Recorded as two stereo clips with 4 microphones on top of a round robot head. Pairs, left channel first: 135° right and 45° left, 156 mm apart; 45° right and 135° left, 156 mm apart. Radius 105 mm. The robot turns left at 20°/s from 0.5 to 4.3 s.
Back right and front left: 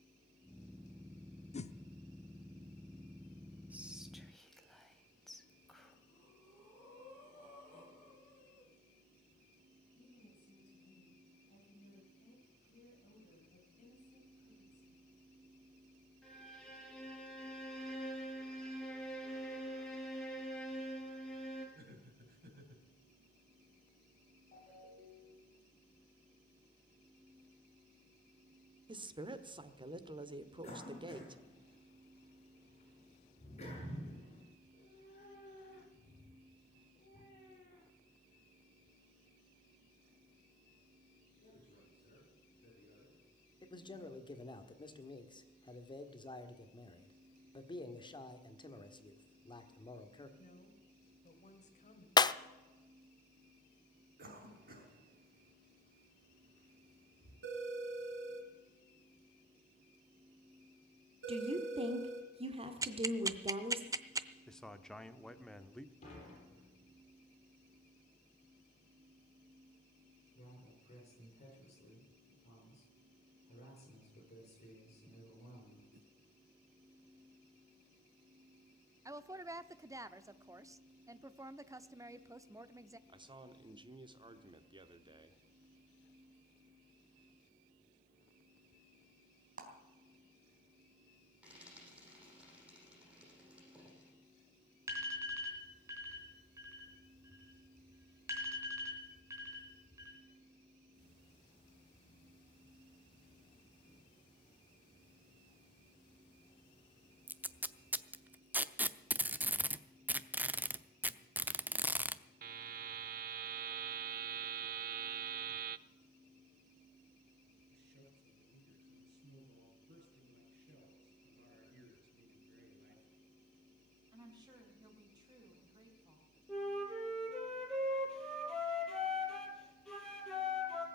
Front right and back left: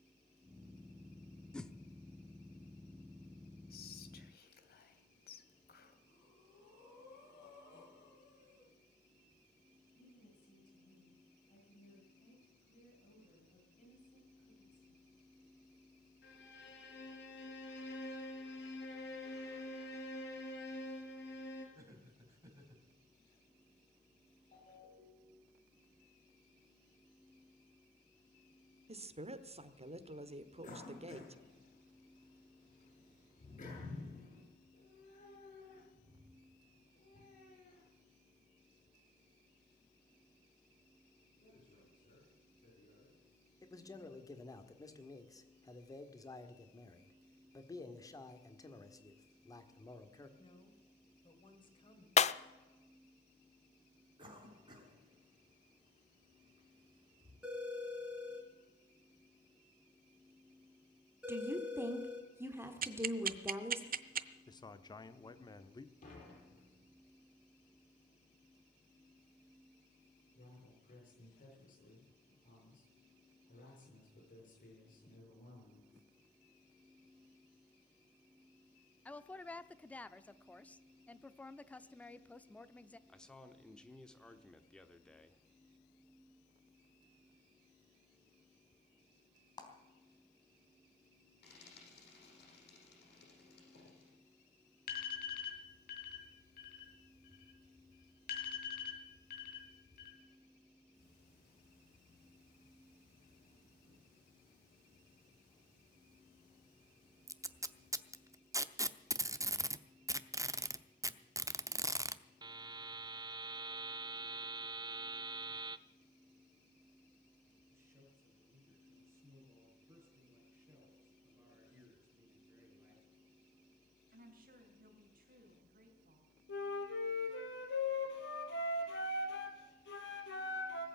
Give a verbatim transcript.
His spirits sank a little as he approached the gate. It was generally given out that Mister Meeks had a vague desire to get married, but being a shy and timorous youth, lacked the moral courage. No, but one's coming. Do you think you have to do with Dallas? They saw a giant white man leap. Ronald pressed impetuously, paused, harassing us with their spheres and overwhelmed. I will photograph the cadavers, of course, and perform the customary post-mortem exam. I saw an ingenious argument the other day.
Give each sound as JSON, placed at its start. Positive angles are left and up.
{"t": 1.5, "sound": "a whoosh", "azimuth_deg": -130, "distance_m": 0.8}
{"t": 3.7, "sound": "whispering", "azimuth_deg": -35, "distance_m": 2.5}
{"t": 6.1, "sound": "breathing", "azimuth_deg": -55, "distance_m": 9.5}
{"t": 9.9, "sound": "a woman speaking", "azimuth_deg": -90, "distance_m": 8.5}
{"t": 16.2, "sound": "a violin", "azimuth_deg": -50, "distance_m": 3.5}
{"t": 21.8, "sound": "laughter", "azimuth_deg": 65, "distance_m": 4.0}
{"t": 24.5, "sound": "a ringtone", "azimuth_deg": -90, "distance_m": 8.5}
{"t": 28.9, "sound": "a woman speaking", "azimuth_deg": 95, "distance_m": 1.1}
{"t": 30.6, "sound": "a cough", "azimuth_deg": -85, "distance_m": 6.5}
{"t": 34.6, "sound": "a cat meowing", "azimuth_deg": -85, "distance_m": 8.5}
{"t": 41.4, "sound": "a man speaking", "azimuth_deg": -90, "distance_m": 6.5}
{"t": 43.6, "sound": "a man speaking", "azimuth_deg": -100, "distance_m": 1.7}
{"t": 50.4, "sound": "a woman speaking", "azimuth_deg": -100, "distance_m": 2.5}
{"t": 52.2, "sound": "breaking glass", "azimuth_deg": -75, "distance_m": 0.6}
{"t": 54.2, "sound": "a cough", "azimuth_deg": 70, "distance_m": 5.0}
{"t": 57.4, "sound": "a phone ringing", "azimuth_deg": 50, "distance_m": 3.0}
{"t": 61.3, "sound": "a woman speaking", "azimuth_deg": 65, "distance_m": 1.6}
{"t": 62.8, "sound": "ticking", "azimuth_deg": 115, "distance_m": 0.7}
{"t": 64.5, "sound": "a man speaking", "azimuth_deg": -50, "distance_m": 0.9}
{"t": 66.0, "sound": "dishes clattering", "azimuth_deg": -85, "distance_m": 8.0}
{"t": 70.3, "sound": "a man speaking", "azimuth_deg": -85, "distance_m": 8.0}
{"t": 75.9, "sound": "a whoosh", "azimuth_deg": 45, "distance_m": 2.0}
{"t": 79.0, "sound": "a woman speaking", "azimuth_deg": 20, "distance_m": 0.7}
{"t": 83.1, "sound": "a man speaking", "azimuth_deg": 35, "distance_m": 1.1}
{"t": 89.6, "sound": "a clap", "azimuth_deg": 15, "distance_m": 3.5}
{"t": 91.4, "sound": "frying", "azimuth_deg": -35, "distance_m": 8.5}
{"t": 94.9, "sound": "an alarm", "azimuth_deg": -25, "distance_m": 3.0}
{"t": 100.9, "sound": "ticking", "azimuth_deg": -75, "distance_m": 8.5}
{"t": 107.3, "sound": "tape being pulled", "azimuth_deg": 105, "distance_m": 0.8}
{"t": 112.4, "sound": "a buzzer", "azimuth_deg": 70, "distance_m": 0.5}
{"t": 117.7, "sound": "a man speaking", "azimuth_deg": 60, "distance_m": 6.0}
{"t": 124.1, "sound": "a woman speaking", "azimuth_deg": 110, "distance_m": 3.5}
{"t": 126.5, "sound": "a flute", "azimuth_deg": -45, "distance_m": 2.5}